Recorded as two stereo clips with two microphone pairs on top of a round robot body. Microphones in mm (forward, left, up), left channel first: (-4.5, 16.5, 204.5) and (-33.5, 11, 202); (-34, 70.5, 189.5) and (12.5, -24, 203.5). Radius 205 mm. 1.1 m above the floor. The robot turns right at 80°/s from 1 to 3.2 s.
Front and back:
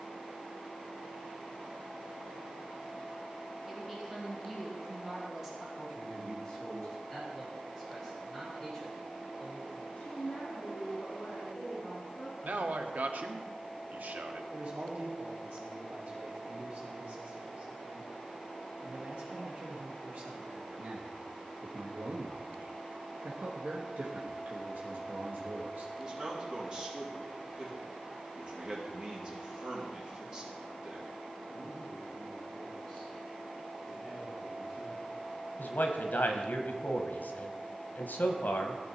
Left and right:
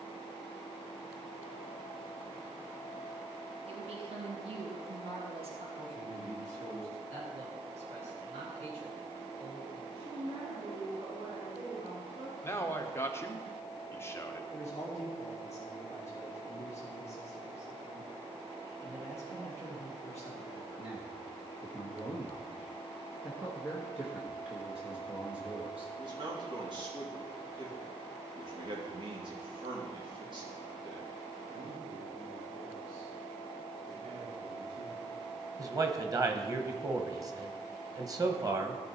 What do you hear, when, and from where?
3.7 s a woman speaking: 90° right, 2.5 m
5.8 s a man speaking: 65° right, 3.5 m
7.1 s a man speaking: 80° right, 5 m
9.9 s a woman speaking: 15° right, 5.5 m
12.4 s a man speaking: straight behind, 1.3 m
14.5 s a man speaking: 165° right, 3 m
20.7 s a man speaking: 140° right, 1.3 m
25.9 s a man speaking: 110° right, 3 m
31.5 s a man speaking: 50° right, 5 m
35.6 s a man speaking: 5° right, 1.2 m